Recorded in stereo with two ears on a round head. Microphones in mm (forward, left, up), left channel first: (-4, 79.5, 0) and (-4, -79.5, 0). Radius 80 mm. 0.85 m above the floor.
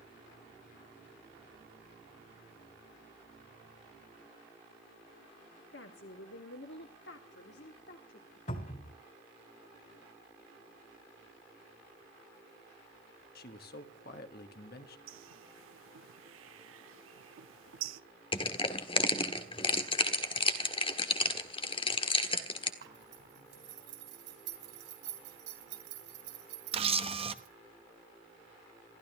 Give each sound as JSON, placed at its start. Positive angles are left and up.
{"t": 5.7, "sound": "a woman speaking", "side_deg": 70, "distance_m": 1.6}
{"t": 8.5, "sound": "a cupboard door", "side_deg": 45, "distance_m": 1.8}
{"t": 13.3, "sound": "a man speaking", "side_deg": 55, "distance_m": 1.5}
{"t": 15.1, "sound": "a bird", "side_deg": -80, "distance_m": 0.7}
{"t": 18.3, "sound": "crushing", "side_deg": 30, "distance_m": 1.5}
{"t": 22.8, "sound": "a zipper", "side_deg": -65, "distance_m": 3.0}
{"t": 26.7, "sound": "a camera shutter", "side_deg": -35, "distance_m": 0.9}